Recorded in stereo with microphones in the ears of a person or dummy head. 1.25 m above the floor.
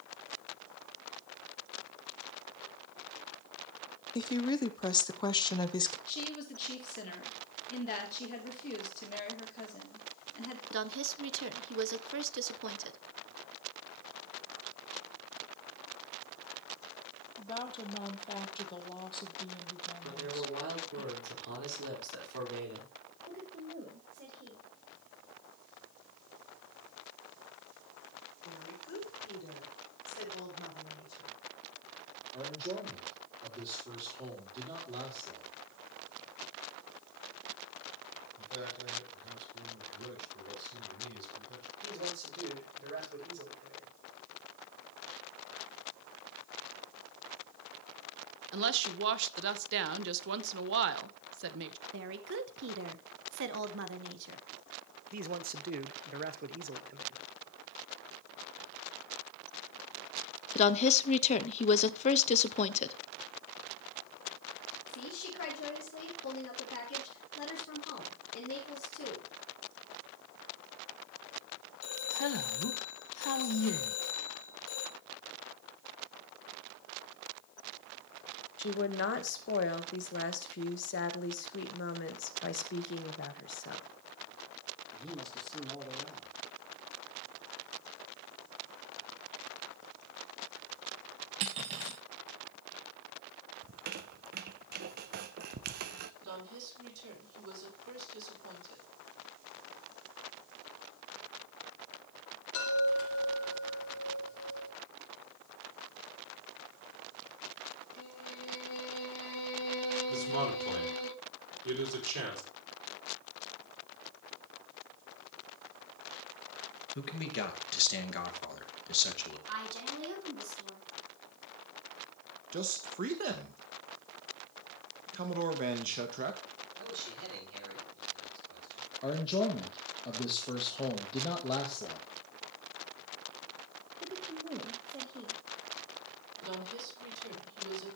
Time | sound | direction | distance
4.2 | a woman speaking | 25° left (ahead or behind) | 0.7 m
6.1 | a woman speaking | 50° left (ahead or behind) | 3 m
10.7 | a woman speaking | 60° right (ahead or behind) | 1.0 m
17.4 | a woman speaking | 25° left (ahead or behind) | 1.4 m
20.0 | a man speaking | 75° right (ahead or behind) | 4.5 m
23.2 | a woman speaking | 55° right (ahead or behind) | 5.5 m
28.4 | a woman speaking | 75° left (ahead or behind) | 6 m
32.3 | a man speaking | 30° right (ahead or behind) | 4 m
38.4 | a man speaking | 65° right (ahead or behind) | 6 m
41.8 | a man speaking | 55° right (ahead or behind) | 6.5 m
48.5 | a woman speaking | 65° right (ahead or behind) | 0.9 m
51.9 | a woman speaking | 65° right (ahead or behind) | 0.9 m
55.1 | a man speaking | 40° right (ahead or behind) | 0.7 m
60.5 | a woman speaking | 40° left (ahead or behind) | 0.7 m
64.9 | a woman speaking | 80° left | 3.5 m
71.8 | a man speaking | 80° left | 0.7 m
78.6 | a woman speaking | 60° left (ahead or behind) | 1.5 m
84.9 | a man speaking | 5° left (ahead or behind) | 2.5 m
91.4 | cutlery clinking | 25° right (ahead or behind) | 0.5 m
93.6 | a squeak | 50° right (ahead or behind) | 0.7 m
96.2 | a woman speaking | 85° right | 6 m
102.5 | a chime | 75° left (ahead or behind) | 5.5 m
108.0 | a violin | 80° left | 5.5 m
110.1 | a man speaking | 85° right | 5.5 m
117.0 | a man speaking | 60° left (ahead or behind) | 1.9 m
119.5 | a woman speaking | 80° right | 7 m
122.5 | a man speaking | 40° right (ahead or behind) | 1.1 m
126.8 | a man speaking | 85° right | 7.5 m
129.0 | a man speaking | 30° left (ahead or behind) | 1.4 m
134.0 | a woman speaking | 20° right (ahead or behind) | 1.2 m
136.4 | a woman speaking | 65° right (ahead or behind) | 5 m